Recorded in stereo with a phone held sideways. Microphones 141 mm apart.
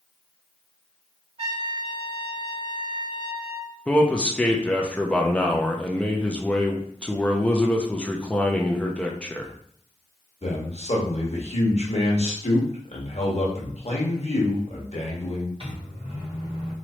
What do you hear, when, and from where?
1.4 s a trumpet: 45° right (ahead or behind), 1.5 m
3.9 s a man speaking: 10° left (ahead or behind), 0.6 m
10.4 s a man speaking: 55° left (ahead or behind), 1.0 m
15.6 s a microwave: 55° right (ahead or behind), 2 m